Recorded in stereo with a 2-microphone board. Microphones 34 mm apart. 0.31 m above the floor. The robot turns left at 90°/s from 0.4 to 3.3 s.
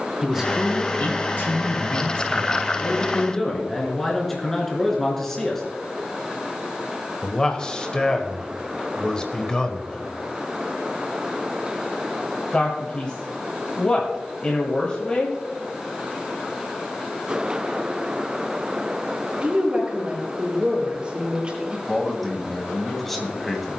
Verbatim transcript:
He was only eighteen months old. What have you been doing? And why don't you come out to Rosemont to see us? The last stand was begun. Doctor Keith, what? In a worse way? Do you recollect the words in which the... All of the magnificent paper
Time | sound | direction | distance
0.2 | a man speaking | 170° right | 2.5 m
2.8 | a man speaking | 55° left | 3 m
7.2 | a man speaking | 20° left (ahead or behind) | 1.5 m
12.5 | a man speaking | 25° left (ahead or behind) | 1.6 m
19.4 | a woman speaking | 25° right (ahead or behind) | 5 m
21.9 | a man speaking | 5° left (ahead or behind) | 2.5 m